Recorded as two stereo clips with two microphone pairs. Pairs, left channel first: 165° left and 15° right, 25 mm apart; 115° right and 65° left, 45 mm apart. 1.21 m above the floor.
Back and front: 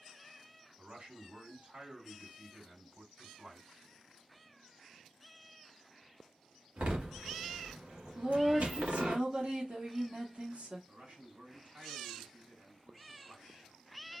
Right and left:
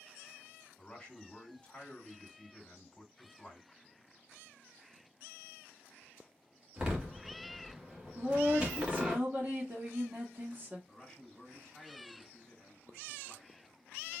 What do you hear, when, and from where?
0.8 s a man speaking: 45° right, 2.5 m
6.8 s a door slam: 5° right, 1.7 m
8.2 s a woman speaking: 15° left, 2.0 m
10.9 s a man speaking: 30° right, 2.5 m